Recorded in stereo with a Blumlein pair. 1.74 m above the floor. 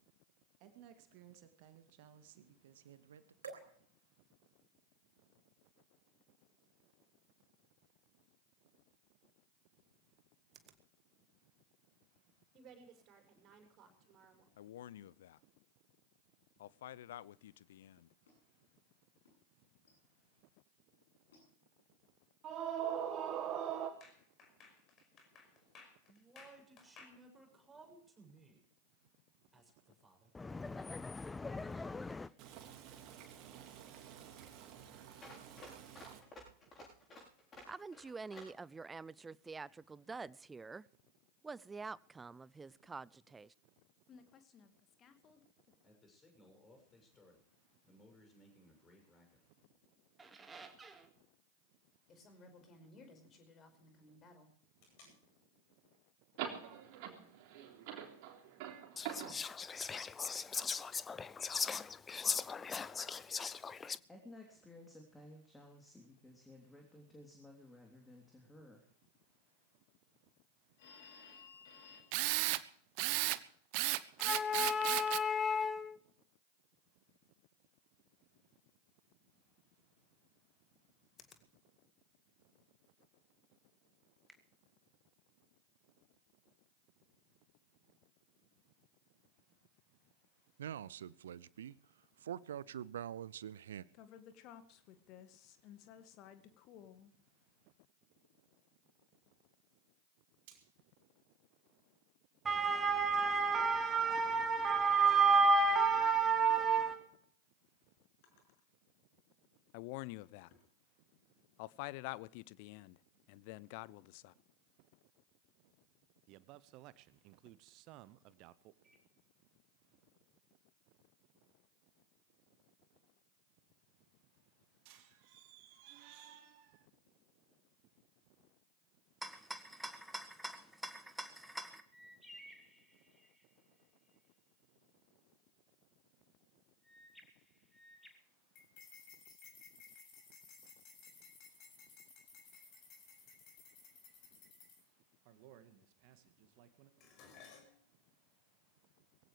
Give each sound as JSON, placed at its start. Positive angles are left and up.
{"t": 0.6, "sound": "a woman speaking", "azimuth_deg": -40, "distance_m": 3.0}
{"t": 3.4, "sound": "dripping", "azimuth_deg": -65, "distance_m": 3.5}
{"t": 10.5, "sound": "a finger snap", "azimuth_deg": -30, "distance_m": 1.6}
{"t": 12.5, "sound": "a woman speaking", "azimuth_deg": -30, "distance_m": 6.0}
{"t": 14.6, "sound": "a man speaking", "azimuth_deg": 60, "distance_m": 0.5}
{"t": 18.3, "sound": "a squeak", "azimuth_deg": 65, "distance_m": 8.5}
{"t": 22.4, "sound": "a scream", "azimuth_deg": -30, "distance_m": 1.6}
{"t": 24.0, "sound": "a clap", "azimuth_deg": 30, "distance_m": 5.5}
{"t": 26.1, "sound": "a man speaking", "azimuth_deg": -10, "distance_m": 7.0}
{"t": 30.4, "sound": "laughter", "azimuth_deg": 10, "distance_m": 0.5}
{"t": 32.4, "sound": "boiling", "azimuth_deg": -40, "distance_m": 3.0}
{"t": 35.2, "sound": "running footsteps", "azimuth_deg": 25, "distance_m": 9.5}
{"t": 37.7, "sound": "a woman speaking", "azimuth_deg": -10, "distance_m": 0.5}
{"t": 44.1, "sound": "a woman speaking", "azimuth_deg": 25, "distance_m": 2.0}
{"t": 45.8, "sound": "a man speaking", "azimuth_deg": 20, "distance_m": 7.0}
{"t": 50.2, "sound": "a squeak", "azimuth_deg": -15, "distance_m": 2.0}
{"t": 52.1, "sound": "a woman speaking", "azimuth_deg": 25, "distance_m": 5.5}
{"t": 54.8, "sound": "tape being pulled", "azimuth_deg": 50, "distance_m": 9.5}
{"t": 56.4, "sound": "a door slam", "azimuth_deg": -45, "distance_m": 3.5}
{"t": 59.0, "sound": "whispering", "azimuth_deg": 20, "distance_m": 0.7}
{"t": 64.1, "sound": "a woman speaking", "azimuth_deg": 10, "distance_m": 3.5}
{"t": 70.8, "sound": "a phone ringing", "azimuth_deg": 50, "distance_m": 5.0}
{"t": 72.1, "sound": "a drill", "azimuth_deg": -45, "distance_m": 0.9}
{"t": 74.2, "sound": "a flute", "azimuth_deg": 20, "distance_m": 0.6}
{"t": 81.2, "sound": "a finger snap", "azimuth_deg": 25, "distance_m": 2.0}
{"t": 84.3, "sound": "a finger snap", "azimuth_deg": 0, "distance_m": 1.6}
{"t": 90.6, "sound": "a man speaking", "azimuth_deg": -65, "distance_m": 0.6}
{"t": 93.9, "sound": "a woman speaking", "azimuth_deg": 40, "distance_m": 2.0}
{"t": 100.5, "sound": "frying", "azimuth_deg": -45, "distance_m": 5.0}
{"t": 102.5, "sound": "a siren", "azimuth_deg": -15, "distance_m": 2.5}
{"t": 108.2, "sound": "a drawer", "azimuth_deg": 45, "distance_m": 5.0}
{"t": 109.7, "sound": "a man speaking", "azimuth_deg": 45, "distance_m": 0.5}
{"t": 116.3, "sound": "a man speaking", "azimuth_deg": -40, "distance_m": 0.8}
{"t": 118.8, "sound": "a microwave", "azimuth_deg": -25, "distance_m": 6.5}
{"t": 124.8, "sound": "a squeak", "azimuth_deg": -45, "distance_m": 2.0}
{"t": 129.2, "sound": "a rattle", "azimuth_deg": 0, "distance_m": 1.4}
{"t": 131.9, "sound": "a bird", "azimuth_deg": 5, "distance_m": 3.0}
{"t": 138.6, "sound": "cutlery clinking", "azimuth_deg": 35, "distance_m": 7.5}
{"t": 145.2, "sound": "a man speaking", "azimuth_deg": -45, "distance_m": 2.0}
{"t": 147.0, "sound": "dishes clattering", "azimuth_deg": 40, "distance_m": 6.0}